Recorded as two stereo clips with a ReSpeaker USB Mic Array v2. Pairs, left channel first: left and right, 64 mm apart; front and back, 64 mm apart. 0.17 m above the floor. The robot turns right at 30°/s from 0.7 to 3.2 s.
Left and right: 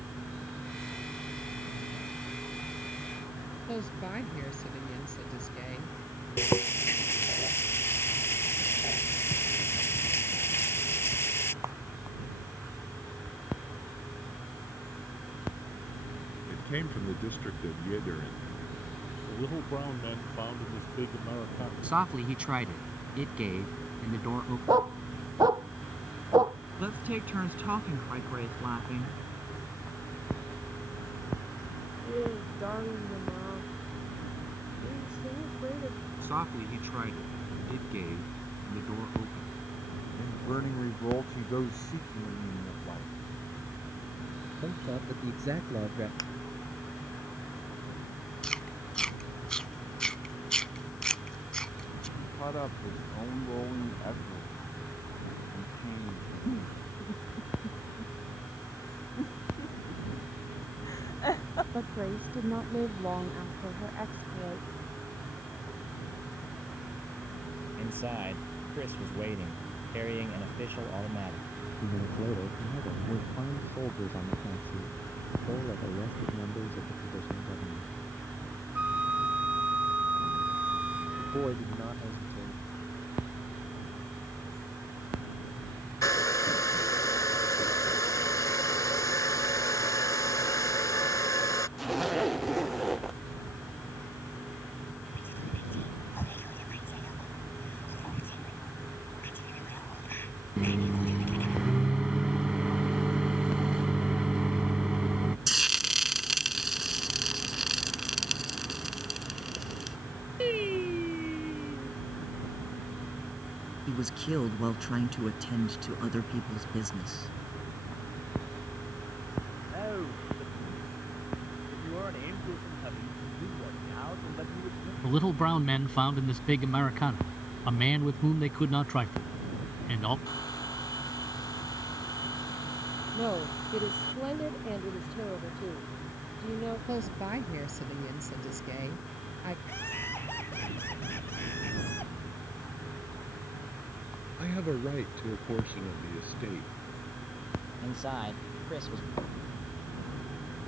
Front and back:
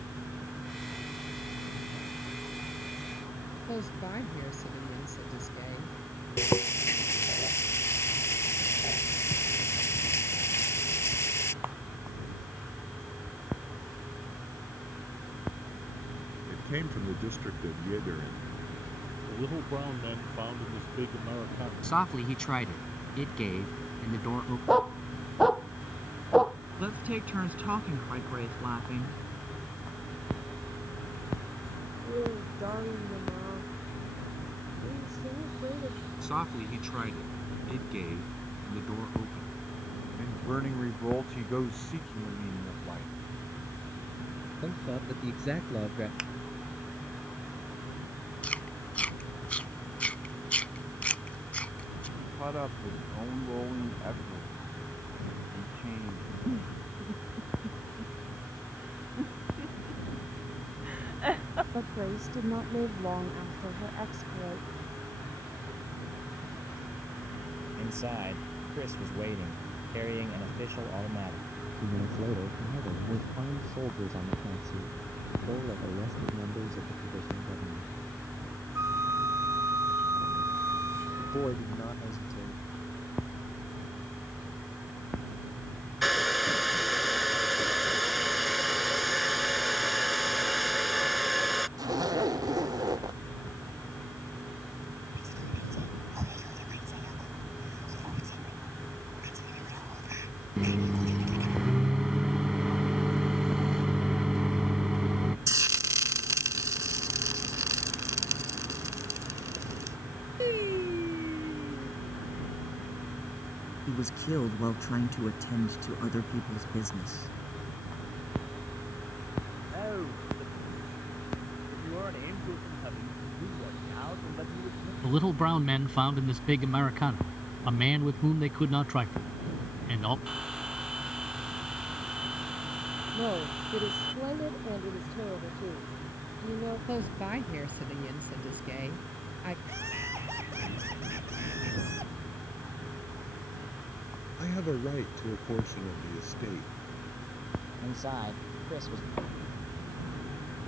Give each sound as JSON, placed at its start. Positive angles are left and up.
{"t": 3.7, "sound": "a woman speaking", "azimuth_deg": 15}
{"t": 6.4, "sound": "frying", "azimuth_deg": 40}
{"t": 11.6, "sound": "a clap", "azimuth_deg": -125}
{"t": 16.5, "sound": "a man speaking", "azimuth_deg": 140}
{"t": 19.3, "sound": "a man speaking", "azimuth_deg": 135}
{"t": 21.8, "sound": "a man speaking", "azimuth_deg": -60}
{"t": 24.7, "sound": "a dog barking", "azimuth_deg": -90}
{"t": 26.8, "sound": "a woman speaking", "azimuth_deg": -130}
{"t": 32.0, "sound": "a woman speaking", "azimuth_deg": -165}
{"t": 36.2, "sound": "a man speaking", "azimuth_deg": -110}
{"t": 40.1, "sound": "a man speaking", "azimuth_deg": 85}
{"t": 44.6, "sound": "a man speaking", "azimuth_deg": -100}
{"t": 46.2, "sound": "a finger snap", "azimuth_deg": 100}
{"t": 48.4, "sound": "chewing", "azimuth_deg": 30}
{"t": 52.2, "sound": "a man speaking", "azimuth_deg": 115}
{"t": 56.5, "sound": "a giggle", "azimuth_deg": 110}
{"t": 61.7, "sound": "a woman speaking", "azimuth_deg": -150}
{"t": 67.8, "sound": "a man speaking", "azimuth_deg": -140}
{"t": 71.8, "sound": "a man speaking", "azimuth_deg": 150}
{"t": 78.8, "sound": "a flute", "azimuth_deg": -155}
{"t": 81.2, "sound": "a man speaking", "azimuth_deg": -30}
{"t": 86.0, "sound": "a hair dryer", "azimuth_deg": 90}
{"t": 91.8, "sound": "a zipper", "azimuth_deg": 180}
{"t": 95.1, "sound": "whispering", "azimuth_deg": 140}
{"t": 100.6, "sound": "a microwave", "azimuth_deg": -125}
{"t": 105.5, "sound": "frying", "azimuth_deg": -175}
{"t": 110.4, "sound": "singing", "azimuth_deg": -160}
{"t": 113.9, "sound": "a man speaking", "azimuth_deg": -10}
{"t": 119.7, "sound": "a man speaking", "azimuth_deg": -140}
{"t": 125.0, "sound": "a man speaking", "azimuth_deg": 130}
{"t": 130.3, "sound": "a bell", "azimuth_deg": 100}
{"t": 133.1, "sound": "a woman speaking", "azimuth_deg": -170}
{"t": 136.9, "sound": "a woman speaking", "azimuth_deg": -120}
{"t": 139.7, "sound": "laughter", "azimuth_deg": 140}
{"t": 144.4, "sound": "a man speaking", "azimuth_deg": -30}
{"t": 147.8, "sound": "a man speaking", "azimuth_deg": -170}
{"t": 149.2, "sound": "a microwave", "azimuth_deg": 65}